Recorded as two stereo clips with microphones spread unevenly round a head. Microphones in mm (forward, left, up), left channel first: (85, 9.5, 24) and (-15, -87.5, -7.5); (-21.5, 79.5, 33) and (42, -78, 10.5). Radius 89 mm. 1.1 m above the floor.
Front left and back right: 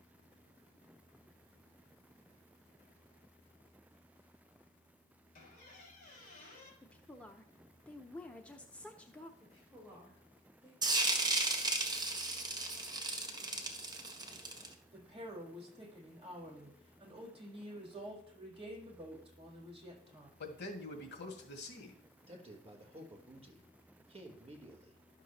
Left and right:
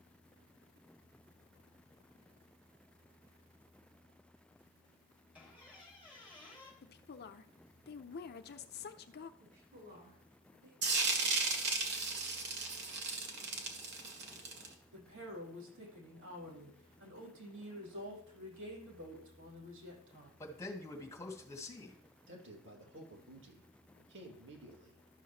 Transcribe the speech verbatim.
The people are. They wear just such garb. The people are. The peril was thickening hourly, and Otigny resolved to regain the boat while there was yet time. But then you would be close to the sea. Tempted by the hope of booty, came immediately.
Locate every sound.
5.3 s a squeak: 15° left, 3.5 m
6.8 s a woman speaking: 135° left, 0.8 m
9.4 s a woman speaking: 50° right, 5 m
10.8 s frying: 80° right, 1.7 m
14.9 s a woman speaking: 80° right, 5 m
20.4 s a man speaking: 35° left, 2.0 m
22.3 s a man speaking: 85° right, 3.5 m